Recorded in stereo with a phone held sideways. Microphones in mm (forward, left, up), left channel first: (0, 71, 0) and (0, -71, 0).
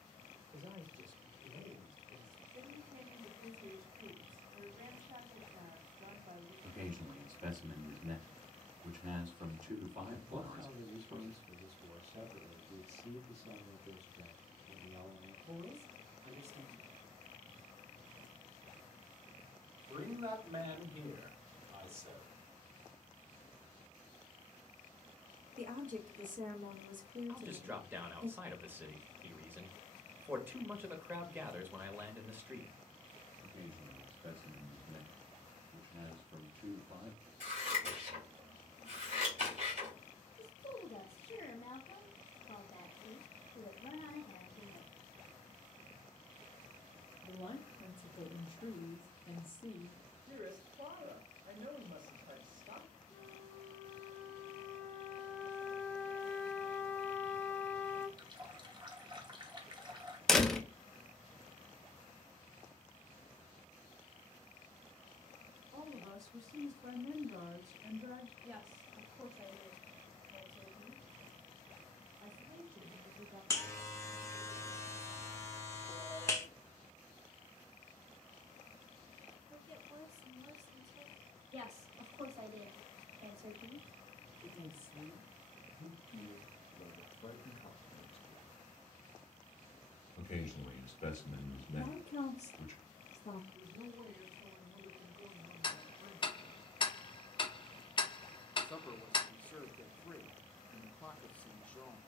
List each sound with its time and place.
0.5 s a man speaking: 65° right (ahead or behind), 3 m; by 2.4 s 80° right, 2 m
2.5 s a woman speaking: 70° right (ahead or behind), 3 m
6.6 s a man speaking: 65° right (ahead or behind), 1.6 m
10.3 s a man speaking: 50° right (ahead or behind), 2.5 m
15.4 s a woman speaking: 50° right (ahead or behind), 1.1 m
19.9 s a man speaking: 45° right (ahead or behind), 2.5 m
25.6 s a woman speaking: 70° right (ahead or behind), 1.1 m
27.3 s a man speaking: 15° right (ahead or behind), 0.9 m
33.4 s a man speaking: 40° right (ahead or behind), 0.9 m
37.4 s scissors: 60° right (ahead or behind), 2.5 m
40.4 s a woman speaking: 45° left (ahead or behind), 0.9 m
47.2 s a woman speaking: 40° left (ahead or behind), 1.4 m
50.3 s a woman speaking: 70° right (ahead or behind), 1.4 m
53.1 s a flute: 10° left (ahead or behind), 0.9 m
58.2 s a running tap: 30° right (ahead or behind), 0.8 m
60.3 s a door slam: 5° left (ahead or behind), 0.6 m
65.7 s a woman speaking: 60° right (ahead or behind), 1.2 m
68.4 s a woman speaking: centre (ahead or behind), 1.4 m
72.2 s a woman speaking: 65° right (ahead or behind), 2.5 m
73.5 s a buzzer: 20° left (ahead or behind), 0.8 m
79.5 s a woman speaking: 45° right (ahead or behind), 2.5 m
81.5 s a woman speaking: 55° right (ahead or behind), 3 m
84.4 s a woman speaking: 25° right (ahead or behind), 1.6 m
85.8 s a man speaking: 40° left (ahead or behind), 0.8 m
90.2 s a man speaking: 55° left (ahead or behind), 1.7 m
91.8 s a woman speaking: 55° left (ahead or behind), 0.6 m
93.5 s a woman speaking: 55° right (ahead or behind), 1.5 m
95.6 s ticking: 35° left (ahead or behind), 0.6 m
98.6 s a man speaking: 10° left (ahead or behind), 0.6 m